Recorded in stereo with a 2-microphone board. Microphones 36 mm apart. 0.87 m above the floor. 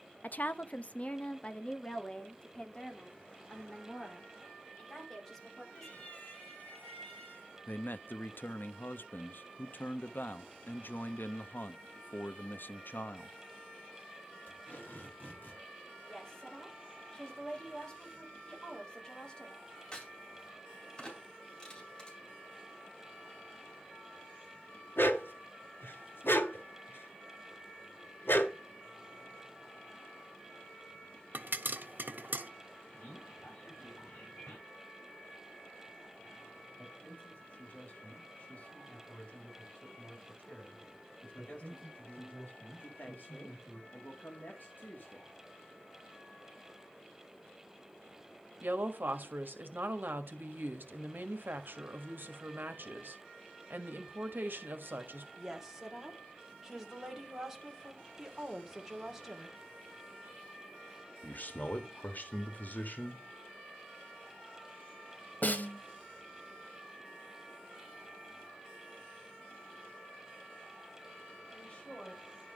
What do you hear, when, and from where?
0.2 s a woman speaking: 50° left (ahead or behind), 0.6 m; by 6.1 s 10° left (ahead or behind), 4 m
5.8 s a cat meowing: 40° left (ahead or behind), 6.5 m
7.7 s a man speaking: 65° left (ahead or behind), 0.7 m
14.5 s tape being pulled: 55° left (ahead or behind), 6 m
16.0 s a woman speaking: 20° left (ahead or behind), 4 m
19.9 s a crack: 25° left (ahead or behind), 4.5 m
25.0 s a dog barking: 80° left, 1.4 m
31.3 s a pop: 65° right (ahead or behind), 1.0 m
32.9 s a man speaking: 65° left (ahead or behind), 6 m
36.8 s a man speaking: 40° left (ahead or behind), 6.5 m
41.4 s a man speaking: 50° left (ahead or behind), 7 m
42.8 s a man speaking: 60° left (ahead or behind), 2.0 m
48.6 s a woman speaking: 60° right (ahead or behind), 1.5 m
55.4 s a woman speaking: 10° right (ahead or behind), 2.5 m
61.2 s a man speaking: 60° left (ahead or behind), 1.4 m
65.4 s a snare drum: 50° left (ahead or behind), 1.5 m
71.5 s a woman speaking: 35° left (ahead or behind), 3.5 m